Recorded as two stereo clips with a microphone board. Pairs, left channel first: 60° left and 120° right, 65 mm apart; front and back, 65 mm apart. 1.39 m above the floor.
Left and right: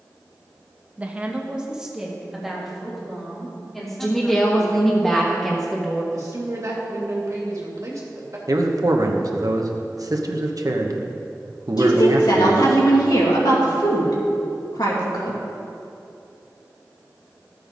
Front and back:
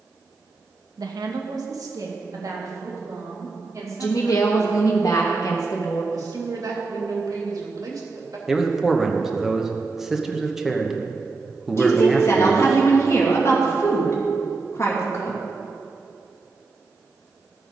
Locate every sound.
1.0 s a woman speaking: 175° left, 1.1 m; by 5.0 s 145° left, 3.5 m
4.0 s a woman speaking: 25° right, 1.2 m
6.1 s a woman speaking: 155° right, 2.5 m
8.5 s a man speaking: 95° right, 1.1 m
11.8 s a woman speaking: 50° left, 2.5 m